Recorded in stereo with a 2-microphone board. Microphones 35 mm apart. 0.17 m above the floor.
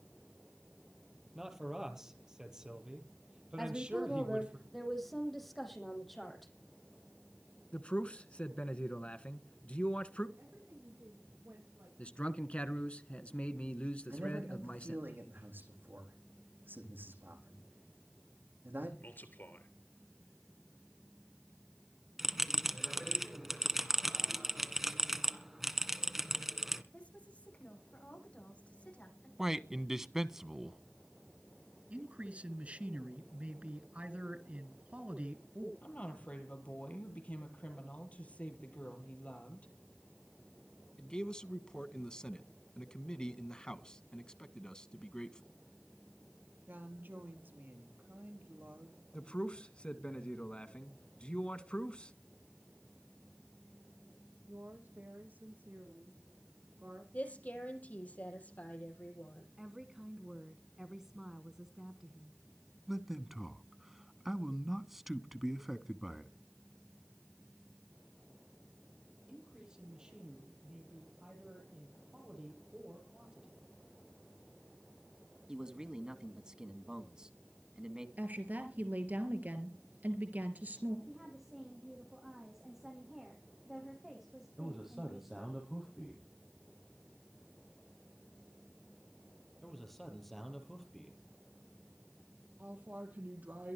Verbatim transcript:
Not for us, said Sylvie, but As I'm we sure he over, would for... There was some discussion on the chart. The proofs, said Benedetto, laughing. Do you want proof? This drunken catarooze has made me lose the I thread of my feeling in the house before, said Missus Poppin. And I multiply. This was a signal for all the dolls to sit up and quite indispensable. Increase in machinery may be either in quality or... I'm not afraid of a boy who became a criminal to save the girl he loved. It gave us a report in the Senate and a committee in the House and expected us to be grateful. God joins me in kind love. The proofs, said Benedetto, laughing. Do you want proofs? Yours very sincerely. Barb. This guarantee satisfied everyone. Every kind word, every smile was a stab to him. Let them talk. I will not stoop to be affected by it. Increase in machinery may be either in quality or quantity. He was really nothing but skin and bones, and it made... After that, he lay down again and began to snore. He had the same beautiful eyes and sunny hair, though her face was... There was a sudden sound of hoofbeat. There was a sudden sound of hoofbeats. How far can you drive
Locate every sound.
1.4 s a man speaking: 10° right (ahead or behind), 4 m; by 4.6 s 35° right (ahead or behind), 5 m
3.6 s a woman speaking: 5° left (ahead or behind), 5.5 m
7.7 s a man speaking: 35° left (ahead or behind), 1.6 m
10.4 s a woman speaking: 65° right (ahead or behind), 8.5 m
12.0 s a man speaking: 35° left (ahead or behind), 1.6 m
14.1 s a man speaking: 70° right (ahead or behind), 7.5 m
19.0 s a man speaking: 65° left (ahead or behind), 3 m
22.2 s a bell: 10° right (ahead or behind), 1.7 m
26.9 s a woman speaking: 40° left (ahead or behind), 9.5 m
29.4 s a man speaking: 15° right (ahead or behind), 1.1 m
31.9 s a man speaking: 40° right (ahead or behind), 2.0 m
35.8 s a woman speaking: 40° left (ahead or behind), 5 m
41.0 s a man speaking: 25° left (ahead or behind), 1.2 m
46.7 s a woman speaking: 65° right (ahead or behind), 4.5 m
49.1 s a man speaking: 30° left (ahead or behind), 2 m
54.5 s a woman speaking: 55° right (ahead or behind), 9.5 m
57.1 s a woman speaking: 45° left (ahead or behind), 5.5 m
59.6 s a woman speaking: 10° right (ahead or behind), 1.8 m
62.9 s a man speaking: 5° right (ahead or behind), 1.1 m
69.3 s a man speaking: 20° right (ahead or behind), 6 m
75.5 s a man speaking: 25° right (ahead or behind), 1.8 m
78.2 s a woman speaking: 55° right (ahead or behind), 3 m
81.1 s a woman speaking: 5° right (ahead or behind), 6.5 m
84.6 s a man speaking: 5° right (ahead or behind), 6 m
89.6 s a man speaking: 5° left (ahead or behind), 4 m
92.6 s a woman speaking: 55° right (ahead or behind), 4.5 m